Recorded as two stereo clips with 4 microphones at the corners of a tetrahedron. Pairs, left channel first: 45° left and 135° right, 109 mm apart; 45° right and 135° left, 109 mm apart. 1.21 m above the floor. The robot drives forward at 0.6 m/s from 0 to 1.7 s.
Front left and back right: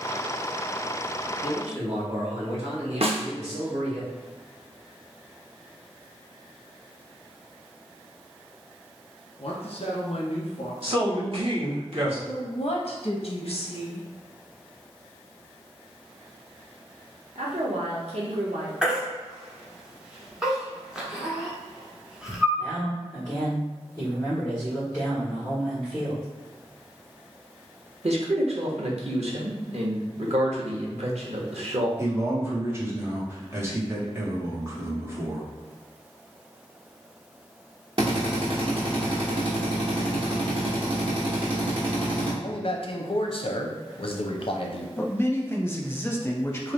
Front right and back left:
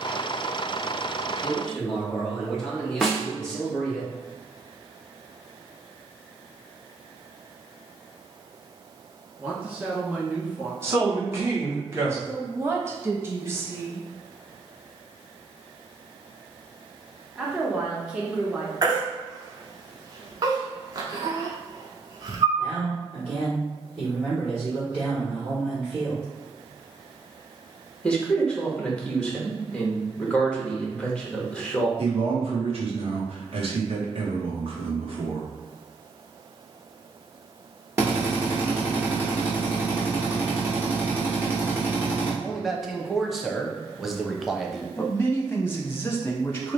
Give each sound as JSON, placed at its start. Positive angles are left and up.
{"t": 1.4, "sound": "a man speaking", "azimuth_deg": -125, "distance_m": 1.4}
{"t": 3.0, "sound": "a snare drum", "azimuth_deg": -135, "distance_m": 0.7}
{"t": 9.4, "sound": "a man speaking", "azimuth_deg": 60, "distance_m": 1.2}
{"t": 10.8, "sound": "a man speaking", "azimuth_deg": -160, "distance_m": 1.2}
{"t": 12.3, "sound": "a woman speaking", "azimuth_deg": 70, "distance_m": 0.9}
{"t": 17.4, "sound": "a woman speaking", "azimuth_deg": -145, "distance_m": 0.8}
{"t": 18.8, "sound": "a baby crying", "azimuth_deg": 150, "distance_m": 0.8}
{"t": 22.6, "sound": "a man speaking", "azimuth_deg": 115, "distance_m": 1.6}
{"t": 28.0, "sound": "a man speaking", "azimuth_deg": -125, "distance_m": 1.0}
{"t": 32.0, "sound": "a man speaking", "azimuth_deg": 160, "distance_m": 1.2}
{"t": 38.0, "sound": "a drill", "azimuth_deg": -155, "distance_m": 1.3}
{"t": 42.4, "sound": "a man speaking", "azimuth_deg": 45, "distance_m": 0.6}
{"t": 45.0, "sound": "a man speaking", "azimuth_deg": -5, "distance_m": 0.5}